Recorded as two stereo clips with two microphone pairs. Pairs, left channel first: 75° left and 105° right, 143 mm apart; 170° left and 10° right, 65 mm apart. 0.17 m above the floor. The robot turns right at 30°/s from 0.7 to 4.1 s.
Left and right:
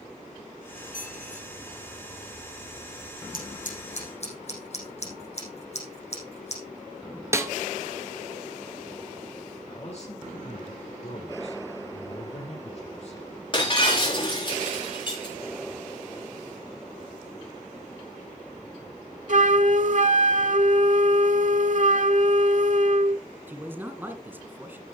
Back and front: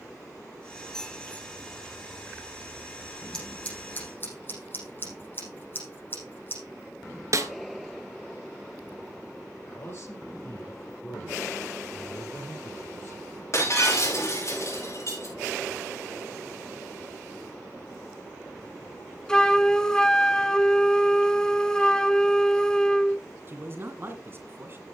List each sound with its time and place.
0.9 s a squeak: 90° left, 1.8 m; by 3.5 s 165° left, 1.8 m
3.3 s scissors: 90° left, 6.5 m; by 6.6 s 115° left, 6.5 m
7.3 s a snare drum: 35° right, 1.1 m
9.7 s a man speaking: 115° left, 6 m
13.5 s breaking glass: 130° left, 6.5 m
19.3 s a flute: 110° right, 0.5 m
23.5 s a man speaking: 35° right, 2 m